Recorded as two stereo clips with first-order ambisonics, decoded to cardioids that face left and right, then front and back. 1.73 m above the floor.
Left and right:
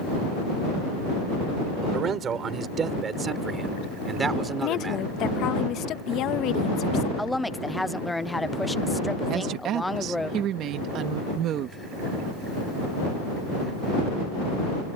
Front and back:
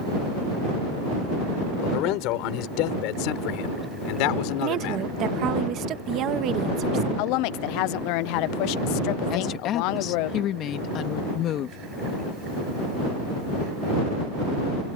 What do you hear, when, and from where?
1.8 s a man speaking: 30° right; by 5.0 s 10° right
4.6 s a woman speaking: 135° left
7.2 s a woman speaking: 5° left
9.3 s a woman speaking: 45° right